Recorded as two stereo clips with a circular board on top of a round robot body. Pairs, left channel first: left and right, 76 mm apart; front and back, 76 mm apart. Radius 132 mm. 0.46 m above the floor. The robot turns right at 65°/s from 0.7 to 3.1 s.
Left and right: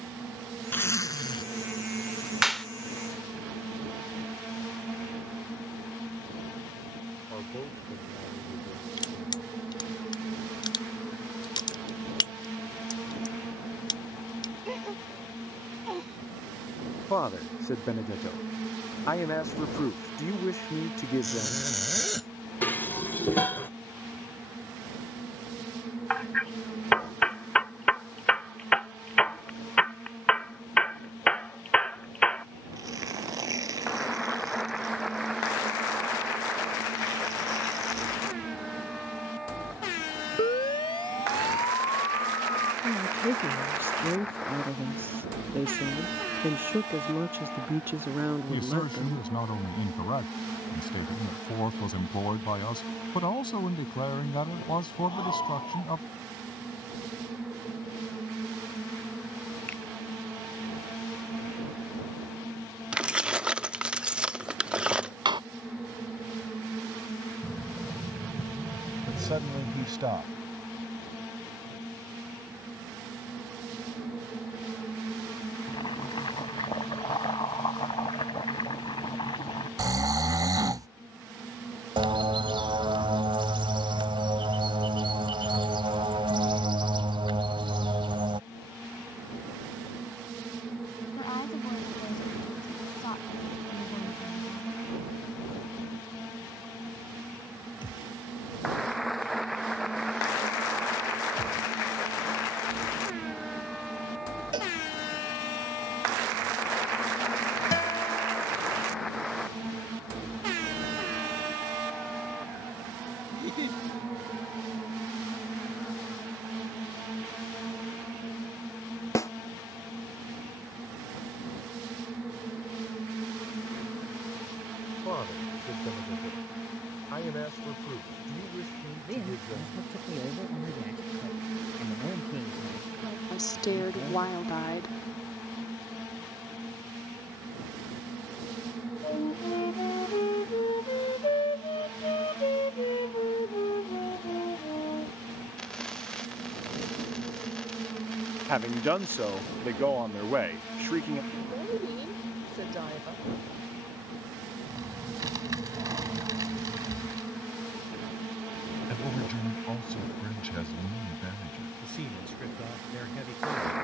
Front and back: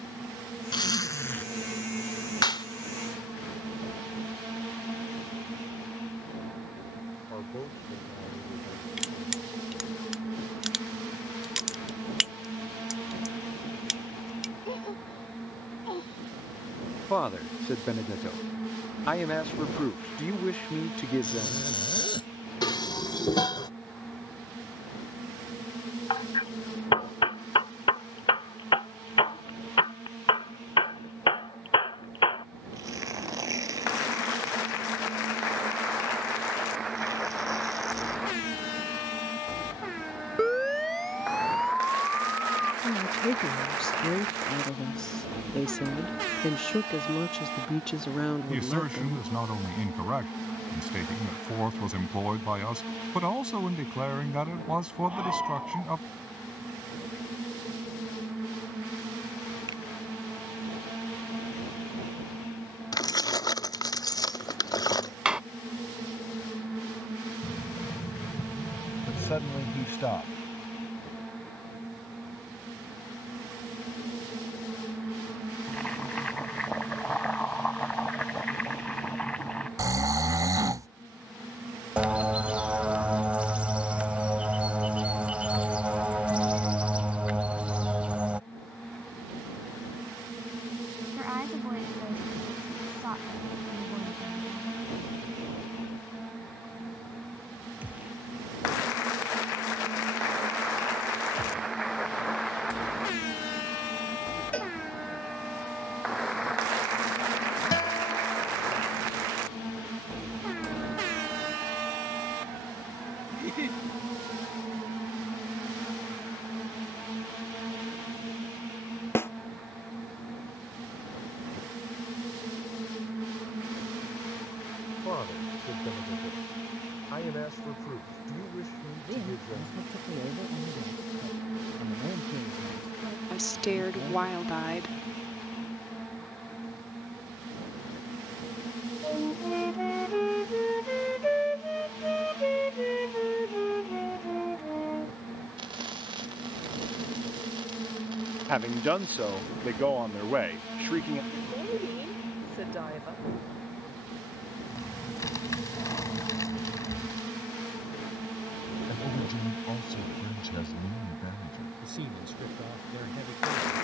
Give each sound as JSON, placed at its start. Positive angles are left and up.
{"t": 0.7, "sound": "a zipper", "azimuth_deg": 25}
{"t": 2.4, "sound": "a clap", "azimuth_deg": -10}
{"t": 7.3, "sound": "a man speaking", "azimuth_deg": 40}
{"t": 9.0, "sound": "crushing", "azimuth_deg": 95}
{"t": 14.7, "sound": "a gasp", "azimuth_deg": -5}
{"t": 17.1, "sound": "a man speaking", "azimuth_deg": 65}
{"t": 21.2, "sound": "a zipper", "azimuth_deg": 0}
{"t": 22.6, "sound": "dishes clattering", "azimuth_deg": 25}
{"t": 26.1, "sound": "hammering", "azimuth_deg": 10}
{"t": 32.7, "sound": "tearing paper", "azimuth_deg": -135}
{"t": 40.4, "sound": "a siren", "azimuth_deg": 85}
{"t": 42.8, "sound": "a woman speaking", "azimuth_deg": -75}
{"t": 48.5, "sound": "a man speaking", "azimuth_deg": 100}
{"t": 55.0, "sound": "a scream", "azimuth_deg": 105}
{"t": 59.7, "sound": "a finger snap", "azimuth_deg": 155}
{"t": 62.9, "sound": "keys jangling", "azimuth_deg": -15}
{"t": 65.2, "sound": "a door slam", "azimuth_deg": -100}
{"t": 67.4, "sound": "breathing", "azimuth_deg": 0}
{"t": 69.1, "sound": "a man speaking", "azimuth_deg": -60}
{"t": 75.7, "sound": "boiling", "azimuth_deg": 75}
{"t": 79.8, "sound": "snoring", "azimuth_deg": -135}
{"t": 82.0, "sound": "a bird", "azimuth_deg": -105}
{"t": 91.2, "sound": "a woman speaking", "azimuth_deg": 115}
{"t": 97.8, "sound": "a gunshot", "azimuth_deg": 110}
{"t": 104.5, "sound": "a cowbell", "azimuth_deg": -75}
{"t": 107.7, "sound": "a guitar", "azimuth_deg": 40}
{"t": 113.3, "sound": "a giggle", "azimuth_deg": -115}
{"t": 119.2, "sound": "a snare drum", "azimuth_deg": 50}
{"t": 125.0, "sound": "a man speaking", "azimuth_deg": 40}
{"t": 129.0, "sound": "a man speaking", "azimuth_deg": -170}
{"t": 133.3, "sound": "a woman speaking", "azimuth_deg": 90}
{"t": 139.0, "sound": "a flute", "azimuth_deg": 90}
{"t": 145.6, "sound": "frying", "azimuth_deg": 170}
{"t": 148.5, "sound": "a man speaking", "azimuth_deg": -125}
{"t": 151.3, "sound": "a woman speaking", "azimuth_deg": -120}
{"t": 154.7, "sound": "typing on a keyboard", "azimuth_deg": -50}
{"t": 158.9, "sound": "a man speaking", "azimuth_deg": 15}
{"t": 161.8, "sound": "a man speaking", "azimuth_deg": 165}